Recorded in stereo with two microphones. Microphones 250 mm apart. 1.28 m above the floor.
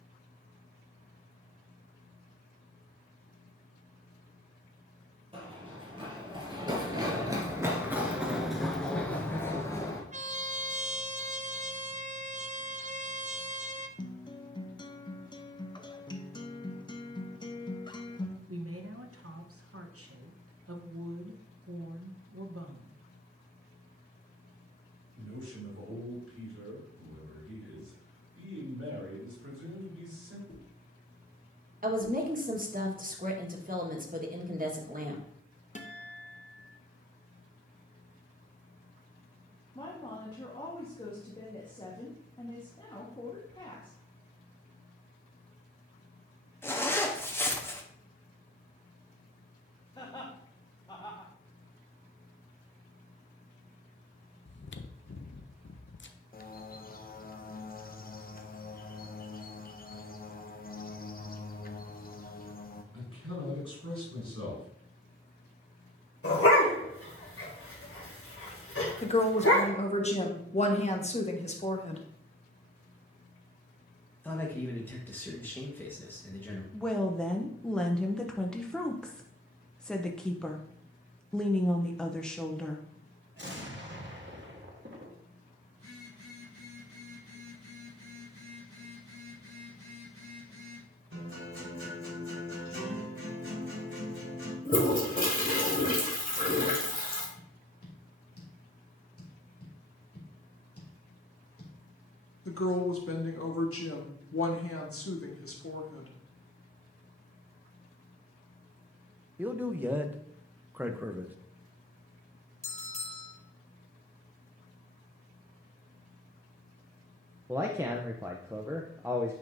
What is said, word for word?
I was making some stuff to squirt into filaments for the incandescent lamp. My monitor always goes to bed at seven, and it's now quarter past. Express myself. The girl was bending over Jim, one hand soothing his forehead. Thought I could even detect a certain shamefacedness in the general. Well then, lend him the twenty francs, said the keeper, leaning on the other shoulder. The girl was bending over Jim, one hand soothing his forehead. You'll do yet, cried Corvus. Well, I can, replied Clover, always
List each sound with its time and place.
5.3 s running footsteps: 20° right (ahead or behind), 2 m; by 10.0 s 15° left (ahead or behind), 1.5 m
10.1 s a trumpet: 30° right (ahead or behind), 0.5 m
14.0 s a guitar: 20° left (ahead or behind), 0.6 m
18.5 s a woman speaking: 75° right (ahead or behind), 0.9 m
25.2 s a man speaking: 75° right (ahead or behind), 3.5 m
30.5 s a whoosh: 65° left (ahead or behind), 3.5 m
31.8 s a woman speaking: 40° right (ahead or behind), 1.4 m
35.8 s a guitar: 30° left (ahead or behind), 0.7 m
39.8 s a woman speaking: 20° left (ahead or behind), 1.3 m
46.6 s a zipper: 10° left (ahead or behind), 0.9 m
50.0 s laughter: 20° left (ahead or behind), 3 m
54.5 s chewing: 55° left (ahead or behind), 0.5 m
56.3 s a bird: 40° left (ahead or behind), 0.6 m
62.9 s a man speaking: 85° right, 4 m
66.2 s a dog barking: 70° left (ahead or behind), 2 m
69.0 s a woman speaking: 30° left (ahead or behind), 1.2 m
74.2 s a man speaking: 10° left (ahead or behind), 1.3 m
76.7 s a woman speaking: 5° left (ahead or behind), 0.6 m
83.4 s an explosion: 50° right (ahead or behind), 1.1 m
85.7 s a phone buzzing: 30° right (ahead or behind), 4.5 m
91.1 s a guitar: 60° right (ahead or behind), 4.5 m
94.7 s a toilet flushing: 35° left (ahead or behind), 1.7 m
97.4 s tapping: 45° left (ahead or behind), 2.5 m
102.5 s a woman speaking: 70° left (ahead or behind), 1.4 m
109.4 s a man speaking: 5° right (ahead or behind), 0.7 m
112.6 s a bell: 35° left (ahead or behind), 2.5 m
117.5 s a man speaking: 10° right (ahead or behind), 0.6 m